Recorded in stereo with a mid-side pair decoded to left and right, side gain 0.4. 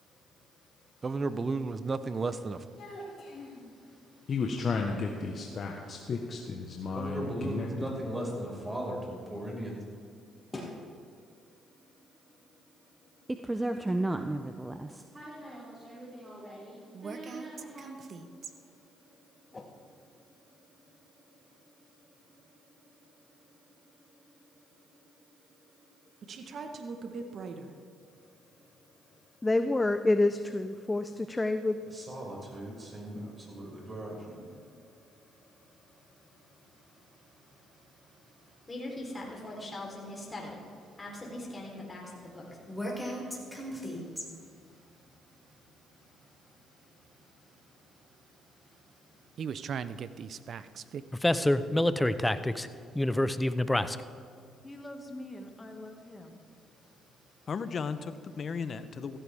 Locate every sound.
1.0 s a man speaking: 30° right, 0.8 m
2.8 s a child speaking: 60° left, 4 m
4.3 s a man speaking: 50° left, 1.2 m
6.9 s a man speaking: 15° right, 5.5 m
10.5 s a thud: 20° left, 5 m
13.3 s a woman speaking: 10° right, 0.7 m
15.1 s a woman speaking: 20° right, 4 m
16.9 s a woman speaking: 55° right, 1.3 m
19.5 s a whoosh: 35° left, 1.6 m
26.2 s a woman speaking: 55° right, 1.3 m
29.4 s a woman speaking: 20° left, 0.5 m
31.9 s a man speaking: 30° right, 6 m
38.7 s a woman speaking: 25° left, 4 m
42.7 s a woman speaking: 5° left, 5.5 m
49.4 s a man speaking: 60° right, 0.6 m
51.1 s a man speaking: 10° left, 0.7 m
54.6 s a woman speaking: 25° left, 2.0 m
57.5 s a man speaking: 50° left, 0.8 m